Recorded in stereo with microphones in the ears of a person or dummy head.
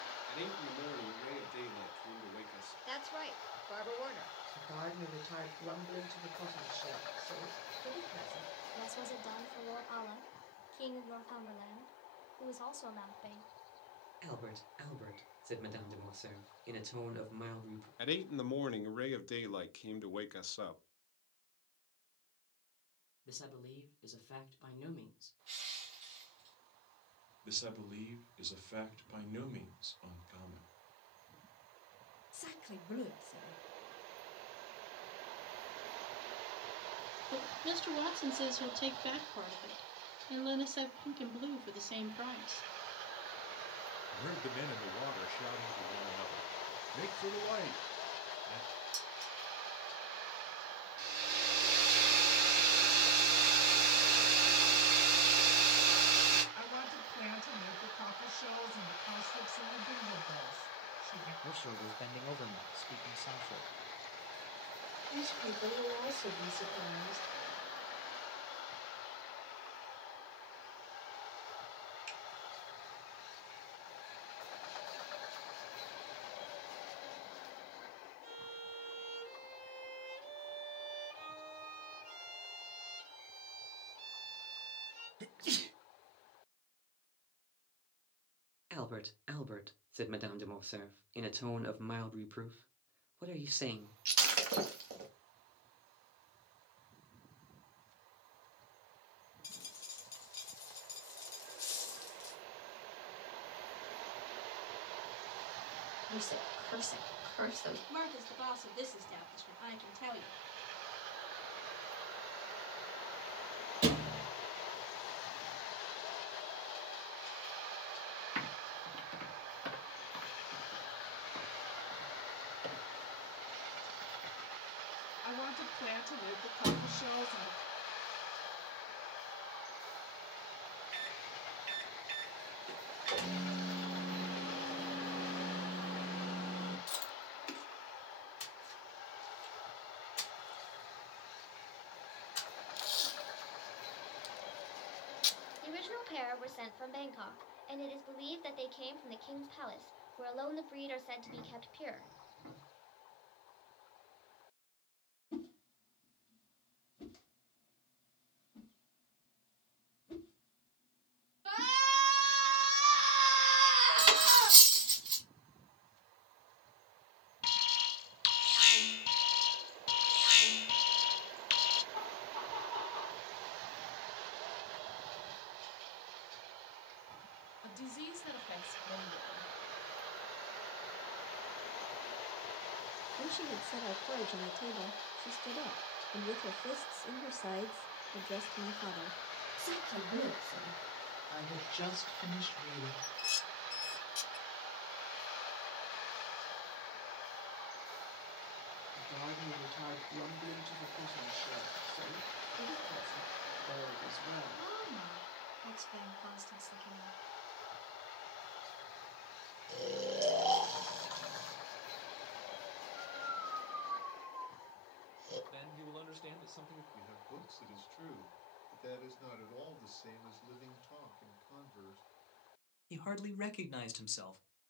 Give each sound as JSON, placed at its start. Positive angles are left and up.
{"t": 0.3, "sound": "a man speaking", "side_deg": 50, "distance_m": 1.3}
{"t": 2.9, "sound": "a woman speaking", "side_deg": 0, "distance_m": 0.8}
{"t": 4.5, "sound": "a woman speaking", "side_deg": -15, "distance_m": 1.0}
{"t": 8.8, "sound": "a woman speaking", "side_deg": 45, "distance_m": 0.7}
{"t": 14.2, "sound": "a man speaking", "side_deg": -55, "distance_m": 1.2}
{"t": 18.0, "sound": "a man speaking", "side_deg": 80, "distance_m": 0.6}
{"t": 23.2, "sound": "a man speaking", "side_deg": 85, "distance_m": 1.0}
{"t": 25.5, "sound": "crushing", "side_deg": -35, "distance_m": 1.0}
{"t": 27.4, "sound": "a man speaking", "side_deg": -50, "distance_m": 1.5}
{"t": 32.3, "sound": "a woman speaking", "side_deg": 50, "distance_m": 0.9}
{"t": 37.3, "sound": "a woman speaking", "side_deg": -30, "distance_m": 0.8}
{"t": 44.1, "sound": "a man speaking", "side_deg": 45, "distance_m": 0.5}
{"t": 48.9, "sound": "dishes clattering", "side_deg": -60, "distance_m": 1.4}
{"t": 51.0, "sound": "a hair dryer", "side_deg": -55, "distance_m": 1.5}
{"t": 56.5, "sound": "a woman speaking", "side_deg": -85, "distance_m": 2.0}
{"t": 61.4, "sound": "a man speaking", "side_deg": 35, "distance_m": 0.5}
{"t": 65.1, "sound": "a woman speaking", "side_deg": -60, "distance_m": 1.8}
{"t": 72.1, "sound": "a finger snap", "side_deg": -85, "distance_m": 2.0}
{"t": 78.2, "sound": "a violin", "side_deg": -70, "distance_m": 1.8}
{"t": 85.2, "sound": "a sneeze", "side_deg": -50, "distance_m": 0.5}
{"t": 88.7, "sound": "a man speaking", "side_deg": -10, "distance_m": 0.6}
{"t": 94.0, "sound": "breaking glass", "side_deg": -50, "distance_m": 0.9}
{"t": 99.4, "sound": "a dropped coin", "side_deg": 20, "distance_m": 0.6}
{"t": 106.1, "sound": "a woman speaking", "side_deg": -90, "distance_m": 2.0}
{"t": 107.9, "sound": "a woman speaking", "side_deg": -85, "distance_m": 1.8}
{"t": 113.8, "sound": "a thud", "side_deg": -20, "distance_m": 0.6}
{"t": 118.3, "sound": "typing on a keyboard", "side_deg": -85, "distance_m": 1.4}
{"t": 125.2, "sound": "a woman speaking", "side_deg": 60, "distance_m": 0.7}
{"t": 126.6, "sound": "a thud", "side_deg": -15, "distance_m": 0.7}
{"t": 130.9, "sound": "a microwave", "side_deg": -55, "distance_m": 1.4}
{"t": 136.9, "sound": "chewing", "side_deg": 40, "distance_m": 1.1}
{"t": 138.4, "sound": "a splash", "side_deg": 35, "distance_m": 1.6}
{"t": 142.8, "sound": "tape being pulled", "side_deg": 75, "distance_m": 0.6}
{"t": 145.6, "sound": "a woman speaking", "side_deg": 0, "distance_m": 0.8}
{"t": 151.2, "sound": "a crack", "side_deg": -75, "distance_m": 1.8}
{"t": 155.3, "sound": "a whoosh", "side_deg": 25, "distance_m": 1.2}
{"t": 161.4, "sound": "a shout", "side_deg": -35, "distance_m": 1.5}
{"t": 164.0, "sound": "cutlery clinking", "side_deg": -25, "distance_m": 0.8}
{"t": 167.4, "sound": "an alarm", "side_deg": 50, "distance_m": 0.6}
{"t": 171.9, "sound": "laughter", "side_deg": -50, "distance_m": 1.7}
{"t": 177.6, "sound": "a woman speaking", "side_deg": 60, "distance_m": 1.0}
{"t": 183.2, "sound": "a woman speaking", "side_deg": 10, "distance_m": 0.7}
{"t": 189.6, "sound": "a woman speaking", "side_deg": -65, "distance_m": 1.2}
{"t": 191.3, "sound": "a woman speaking", "side_deg": 25, "distance_m": 1.3}
{"t": 193.0, "sound": "dishes clattering", "side_deg": 65, "distance_m": 0.6}
{"t": 198.9, "sound": "a woman speaking", "side_deg": -40, "distance_m": 1.9}
{"t": 204.5, "sound": "a woman speaking", "side_deg": -75, "distance_m": 1.0}
{"t": 209.7, "sound": "snoring", "side_deg": -15, "distance_m": 1.1}
{"t": 215.5, "sound": "a man speaking", "side_deg": -25, "distance_m": 0.6}
{"t": 216.9, "sound": "a man speaking", "side_deg": 45, "distance_m": 1.5}
{"t": 222.9, "sound": "a man speaking", "side_deg": 60, "distance_m": 0.9}